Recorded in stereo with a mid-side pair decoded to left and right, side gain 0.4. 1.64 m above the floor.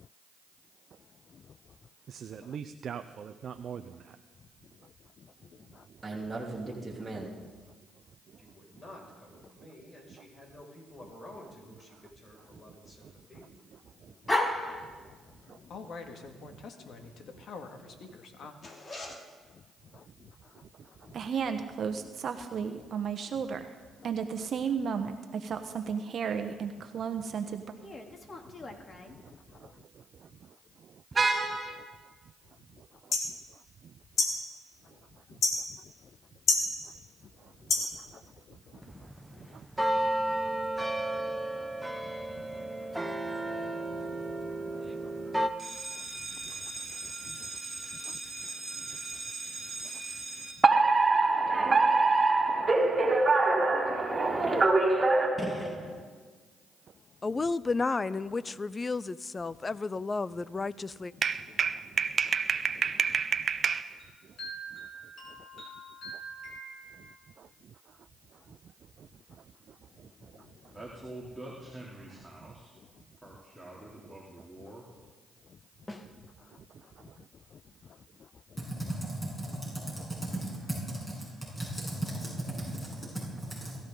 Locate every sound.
2.1 s a man speaking: 55° right, 0.7 m
6.0 s a man speaking: 10° right, 3.5 m
8.4 s a man speaking: 40° left, 6.5 m
14.3 s a dog barking: 30° left, 5 m
15.7 s a man speaking: 65° left, 2 m
18.6 s a zipper: 40° left, 3.5 m
21.1 s a woman speaking: 55° right, 1.1 m
27.8 s a woman speaking: 40° left, 3 m
31.1 s a car horn: 30° right, 5.5 m
33.1 s hammering: 60° left, 3 m
38.8 s a bell: 5° right, 1.1 m
45.6 s a bell: 10° right, 4 m
50.6 s a fire alarm: 25° right, 4 m
55.4 s a gunshot: 25° left, 1.6 m
57.2 s a woman speaking: 30° left, 0.5 m
61.2 s a clap: 45° right, 0.7 m
64.0 s a chime: 60° left, 9.5 m
70.7 s a man speaking: 5° right, 3.5 m
75.9 s a snare drum: 20° left, 1.9 m
78.6 s typing on a keyboard: 10° left, 8 m